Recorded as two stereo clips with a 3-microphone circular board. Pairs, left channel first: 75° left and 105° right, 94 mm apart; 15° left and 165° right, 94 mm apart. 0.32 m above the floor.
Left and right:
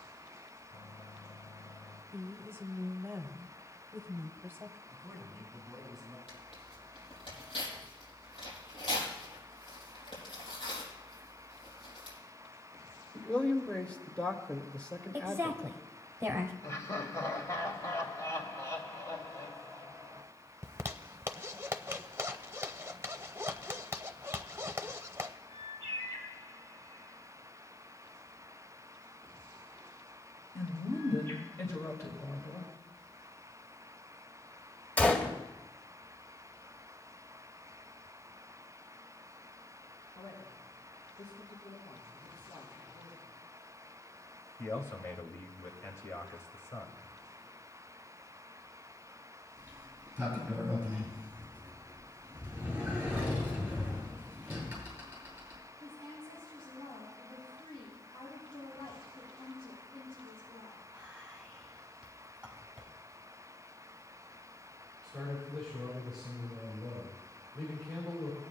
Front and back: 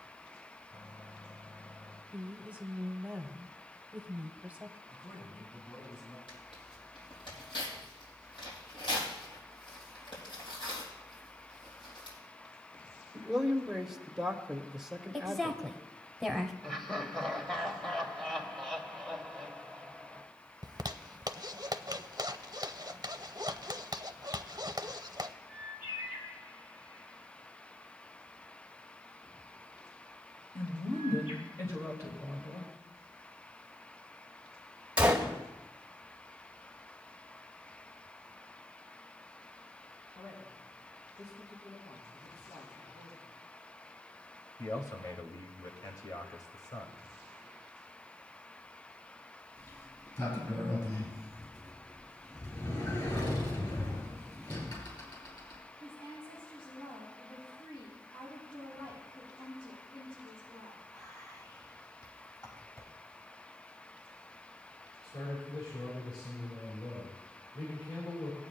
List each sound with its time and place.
0.7 s a microwave: 85° left, 1.0 m
2.1 s a woman speaking: 115° right, 0.9 m
4.9 s a man speaking: 20° right, 2.5 m
6.3 s tearing paper: 50° left, 5 m
13.1 s a man speaking: 120° left, 1.0 m
15.1 s a woman speaking: 70° right, 1.0 m
16.6 s laughter: 95° left, 1.3 m
20.6 s a zipper: 155° right, 0.6 m
25.5 s a bird: 20° left, 4.5 m
30.6 s a woman speaking: 40° left, 1.5 m
35.0 s a gunshot: 130° left, 1.6 m
40.1 s a man speaking: 40° left, 3 m
44.6 s a man speaking: 35° left, 1.0 m
49.6 s a sliding door: 30° right, 5 m
55.8 s a woman speaking: 35° left, 6 m
60.9 s whispering: 30° right, 2.5 m
65.0 s a man speaking: 15° right, 3.5 m